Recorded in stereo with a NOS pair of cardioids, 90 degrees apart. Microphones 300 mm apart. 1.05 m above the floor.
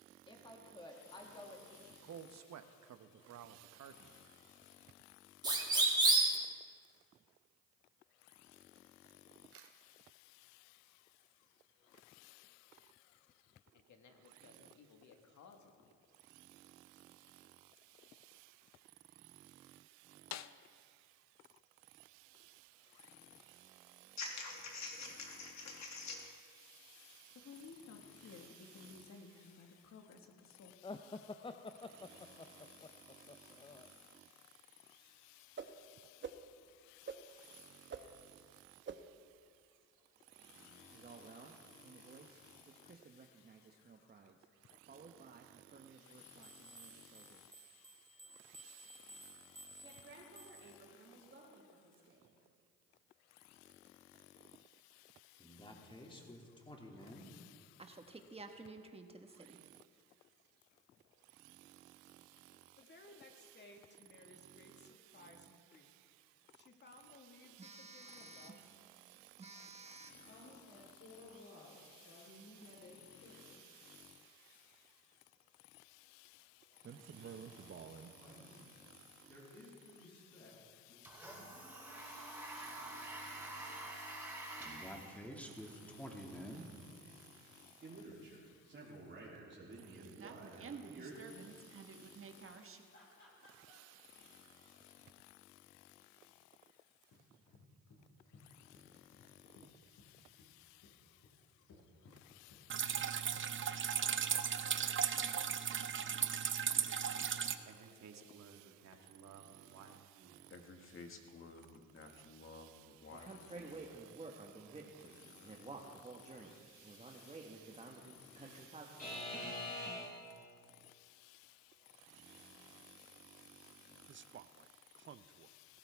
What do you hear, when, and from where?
0.3 s a woman speaking: 15° left, 2.5 m
1.9 s a man speaking: 60° right, 1.0 m
5.4 s a siren: 15° right, 2.5 m
9.5 s a camera shutter: 50° right, 1.4 m
13.7 s a man speaking: 65° left, 1.7 m
20.3 s a snare drum: 60° left, 0.6 m
24.2 s scissors: 60° left, 2.5 m
27.4 s a woman speaking: 60° left, 1.8 m
30.8 s laughter: 15° left, 0.5 m
35.6 s a whoosh: 35° right, 0.9 m
40.9 s a man speaking: 30° right, 1.0 m
46.4 s a bell: 15° right, 1.8 m
49.8 s a woman speaking: 40° right, 4 m
55.4 s a man speaking: 15° left, 2.5 m
57.8 s a woman speaking: 20° right, 1.4 m
62.8 s a woman speaking: 35° left, 1.9 m
67.6 s a phone buzzing: 20° right, 1.1 m
70.2 s a woman speaking: 50° left, 3.5 m
76.8 s a man speaking: 40° right, 0.8 m
78.2 s a man speaking: 50° left, 7 m
81.0 s a blender: 5° right, 5 m
84.6 s a man speaking: 5° left, 2 m
87.8 s a man speaking: 40° right, 3 m
90.2 s a woman speaking: 45° right, 1.5 m
92.9 s laughter: 35° left, 5.5 m
97.1 s running footsteps: 60° left, 3.5 m
102.7 s dripping: 40° right, 0.7 m
107.7 s a man speaking: 60° right, 1.8 m
110.5 s a man speaking: 45° left, 1.9 m
113.1 s a man speaking: 20° right, 1.5 m
119.0 s a buzzer: 25° left, 5 m
124.1 s a man speaking: 40° right, 0.6 m